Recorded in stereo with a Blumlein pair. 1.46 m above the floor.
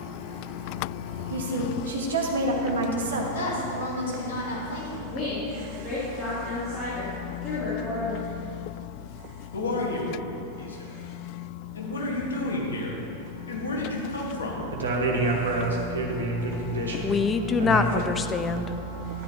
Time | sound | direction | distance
1.3 | a woman speaking | 65° right | 1.5 m
3.3 | a woman speaking | 55° left | 3.5 m
5.1 | a woman speaking | 30° left | 3.5 m
9.5 | a man speaking | 70° left | 2.0 m
14.7 | a man speaking | 70° right | 1.8 m
17.0 | a woman speaking | 20° left | 0.6 m